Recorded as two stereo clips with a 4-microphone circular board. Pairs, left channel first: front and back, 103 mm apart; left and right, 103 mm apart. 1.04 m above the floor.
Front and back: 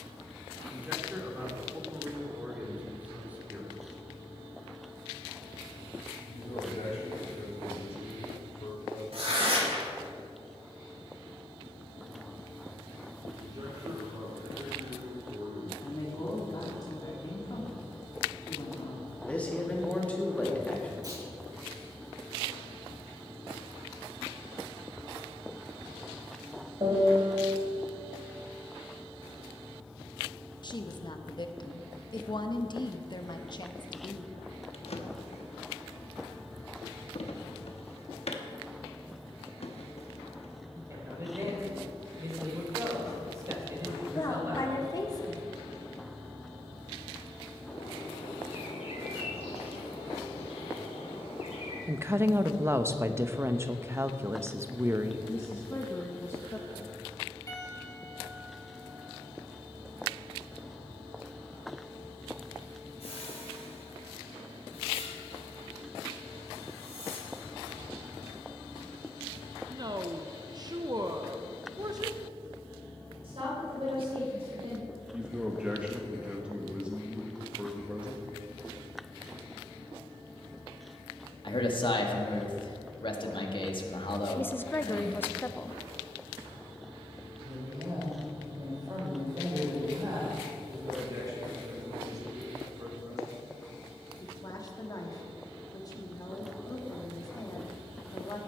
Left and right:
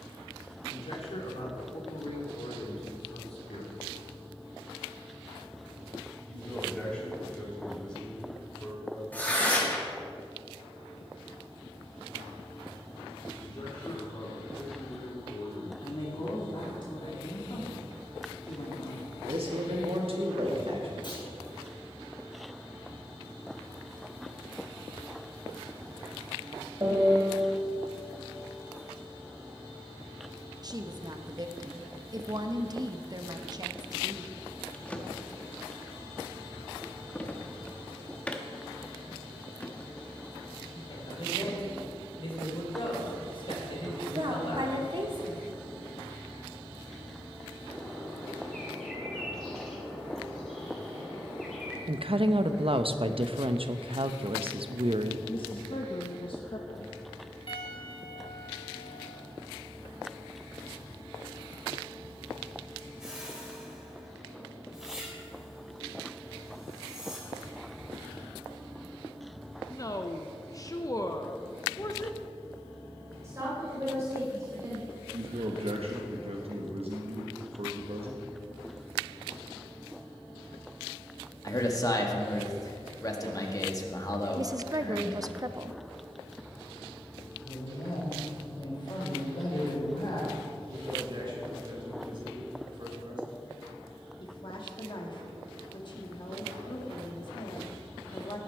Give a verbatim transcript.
Conjecture about the operating organism of spirit. No, it actually is for conjecture about the operating organism. And they go back to where they came from. This living or two way back. She was not the victim, if one indeed there might chance to be. Well, by your face. And cutting out a blouse by differential calculus is weird. Missus Berger was purple. No, sure. Was it? Stop with little statements for dinner. There's no objection because the wisdom would prefer the present. I heard a sigh from her, rested my gaze from the hollow. Missus Gregory was purple. He flashed the knife, which he held open in his hand, and what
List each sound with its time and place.
0.7 s a man speaking: 105° left, 2.5 m
6.3 s a man speaking: 10° left, 5.5 m
9.1 s tearing paper: 165° left, 2.5 m
13.4 s a man speaking: 135° left, 2 m
15.8 s a woman speaking: 50° left, 2.5 m
19.3 s a man speaking: 75° right, 2.5 m
21.0 s a clunk: 130° left, 5 m
26.8 s a piano: 140° right, 3 m
30.6 s a woman speaking: 40° right, 1.0 m
34.7 s a drawer: 15° left, 1.1 m
40.8 s a man speaking: 120° left, 4 m
44.1 s a woman speaking: 50° right, 2.0 m
47.7 s a bird: 5° left, 4 m
51.9 s a woman speaking: 115° right, 0.7 m
55.3 s a woman speaking: 65° left, 1.0 m
57.5 s a piano: 60° left, 2.5 m
63.0 s a whoosh: 5° right, 3 m
69.7 s a woman speaking: 140° left, 0.7 m
73.2 s a woman speaking: 150° right, 4 m
75.1 s a man speaking: 100° right, 1.2 m
81.4 s a man speaking: 35° left, 1.7 m
84.3 s a woman speaking: 60° right, 0.6 m
87.4 s a woman speaking: 130° left, 4.5 m
90.7 s a man speaking: 125° right, 4 m
94.2 s a woman speaking: 55° left, 2 m